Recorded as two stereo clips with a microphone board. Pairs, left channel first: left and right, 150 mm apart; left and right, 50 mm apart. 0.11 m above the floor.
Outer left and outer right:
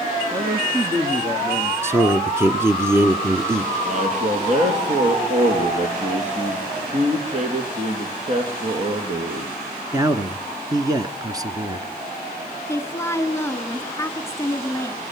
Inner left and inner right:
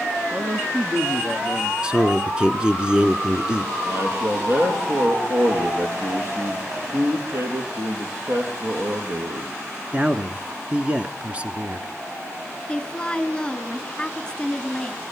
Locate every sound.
0.3 s a man speaking: 25° right (ahead or behind), 1.1 m
1.8 s a man speaking: 15° right (ahead or behind), 1.1 m
3.9 s a man speaking: 50° right (ahead or behind), 4 m
9.9 s a man speaking: 25° right (ahead or behind), 1.1 m
12.7 s a woman speaking: 15° left (ahead or behind), 1.4 m